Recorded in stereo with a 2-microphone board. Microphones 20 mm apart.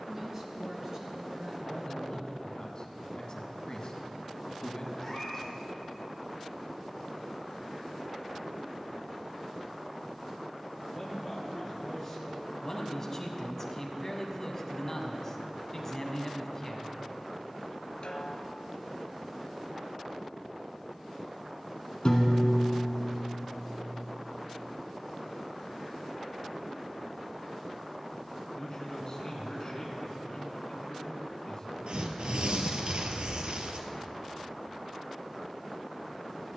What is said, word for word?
Yes, for just ordinary everyone in the house, except the priest, who went back. One of these chieftains came fairly close to the Nautilus, examining it with care.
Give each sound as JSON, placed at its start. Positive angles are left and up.
{"t": 0.1, "sound": "a woman speaking", "side_deg": -20, "distance_m": 2.0}
{"t": 1.6, "sound": "a man speaking", "side_deg": 45, "distance_m": 1.6}
{"t": 5.0, "sound": "a cat meowing", "side_deg": 15, "distance_m": 3.0}
{"t": 10.9, "sound": "a man speaking", "side_deg": 0, "distance_m": 3.0}
{"t": 12.6, "sound": "a man speaking", "side_deg": 20, "distance_m": 1.5}
{"t": 18.0, "sound": "a snare drum", "side_deg": 70, "distance_m": 0.7}
{"t": 22.1, "sound": "a piano", "side_deg": 45, "distance_m": 1.4}
{"t": 28.6, "sound": "a man speaking", "side_deg": 30, "distance_m": 2.5}
{"t": 31.9, "sound": "tearing paper", "side_deg": -65, "distance_m": 1.1}